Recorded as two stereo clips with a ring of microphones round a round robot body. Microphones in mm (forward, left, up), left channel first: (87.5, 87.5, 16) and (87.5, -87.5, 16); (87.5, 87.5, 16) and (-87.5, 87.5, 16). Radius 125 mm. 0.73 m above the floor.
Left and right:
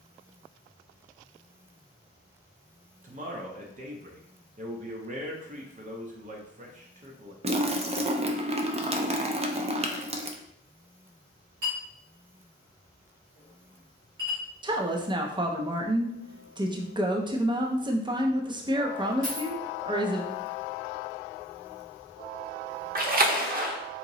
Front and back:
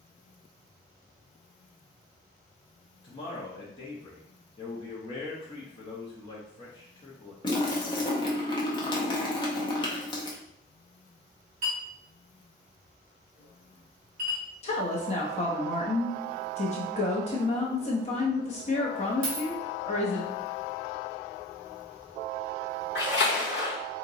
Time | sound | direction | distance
3.0 | a man speaking | 60° right | 0.7 m
7.4 | a splash | 55° right | 0.6 m
11.6 | a clink | 120° right | 2 m
14.6 | a woman speaking | 35° right | 0.6 m
19.2 | a dropped coin | 155° right | 0.8 m
22.9 | a splash | 50° right | 0.8 m